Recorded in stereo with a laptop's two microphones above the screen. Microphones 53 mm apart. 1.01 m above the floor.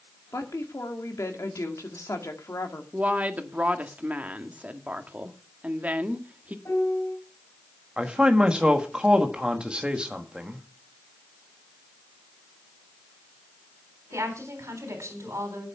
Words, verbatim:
But before we bid adieu to the subject forever— "Why, the broadest man," said Bartle, and then he— "I find myself called upon to say something." He acted in contradiction to all those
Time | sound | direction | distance
0.3 | a woman speaking | 80° left | 2.0 m
2.9 | a woman speaking | 30° right (ahead or behind) | 1.7 m
6.7 | a piano | 55° left (ahead or behind) | 4.5 m
8.0 | a man speaking | 20° right (ahead or behind) | 1.3 m
14.1 | a woman speaking | 75° right (ahead or behind) | 3.5 m